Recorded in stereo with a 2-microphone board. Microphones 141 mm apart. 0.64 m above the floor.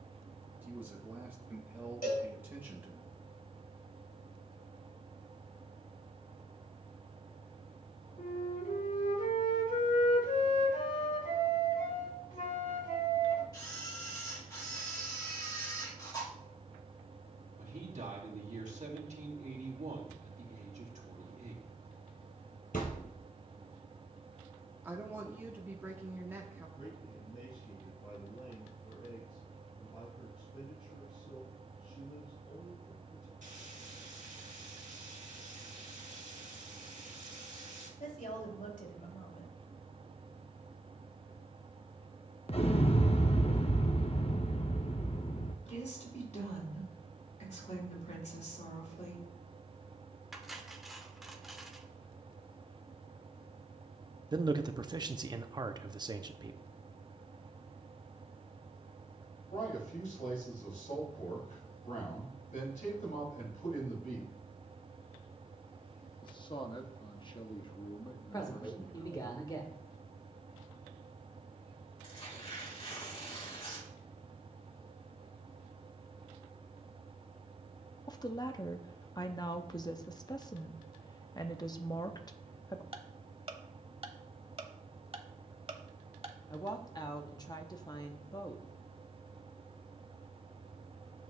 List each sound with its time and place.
0.6 s a man speaking: 15° right (ahead or behind), 1.0 m
2.0 s a cowbell: 80° left, 2 m
8.2 s a flute: 70° left (ahead or behind), 1.7 m
13.5 s a camera shutter: 25° left (ahead or behind), 3 m
17.6 s a man speaking: 60° right (ahead or behind), 2 m
22.7 s a thud: 75° left (ahead or behind), 2 m
24.8 s a woman speaking: 15° right (ahead or behind), 0.9 m
26.8 s a man speaking: 45° left (ahead or behind), 4.5 m
33.4 s frying: 70° right (ahead or behind), 2.5 m
38.0 s a woman speaking: 65° left (ahead or behind), 2.5 m
42.5 s an explosion: 45° left (ahead or behind), 0.5 m
45.6 s a woman speaking: 55° left (ahead or behind), 3 m
50.3 s cutlery clinking: centre (ahead or behind), 0.9 m
54.3 s a man speaking: 30° right (ahead or behind), 0.5 m
59.5 s a man speaking: 65° left (ahead or behind), 3 m
66.2 s a man speaking: 35° left (ahead or behind), 0.8 m
68.3 s a man speaking: 30° left (ahead or behind), 1.6 m
72.0 s tearing paper: 40° left (ahead or behind), 4 m
78.1 s a woman speaking: 30° left (ahead or behind), 0.6 m
82.9 s ticking: 40° right (ahead or behind), 0.7 m
86.5 s a woman speaking: 30° left (ahead or behind), 0.8 m